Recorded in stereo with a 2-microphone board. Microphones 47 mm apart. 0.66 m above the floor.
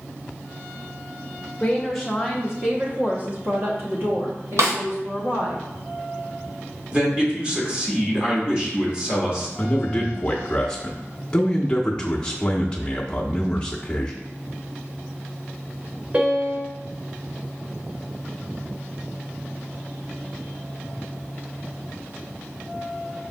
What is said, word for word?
Rain or shine, his favorite horse is brought up to the door. It goes for a ride. Then if you succeed, I wish you would sell us. I never did quite grasp it, though he endeavored to explain it to me upon numerous occasions.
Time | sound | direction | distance
1.6 | a woman speaking | 15° left (ahead or behind) | 0.9 m
4.6 | a snare drum | 75° right (ahead or behind) | 0.8 m
6.9 | a man speaking | 20° right (ahead or behind) | 1.1 m
9.6 | a man speaking | 20° left (ahead or behind) | 0.5 m
16.1 | a piano | 30° right (ahead or behind) | 0.7 m